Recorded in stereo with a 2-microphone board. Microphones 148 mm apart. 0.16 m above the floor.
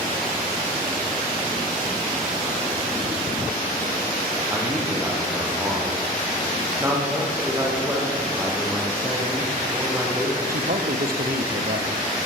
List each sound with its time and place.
4.5 s a man speaking: 15° right (ahead or behind), 9 m
10.5 s a man speaking: 70° right (ahead or behind), 4 m